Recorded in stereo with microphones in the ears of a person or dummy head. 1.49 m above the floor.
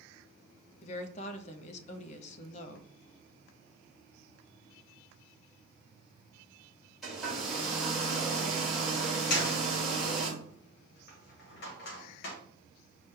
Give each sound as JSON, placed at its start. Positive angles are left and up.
{"t": 0.8, "sound": "a woman speaking", "side_deg": 40, "distance_m": 0.6}
{"t": 7.0, "sound": "a hair dryer", "side_deg": -5, "distance_m": 2.0}
{"t": 9.3, "sound": "a door slam", "side_deg": 65, "distance_m": 0.9}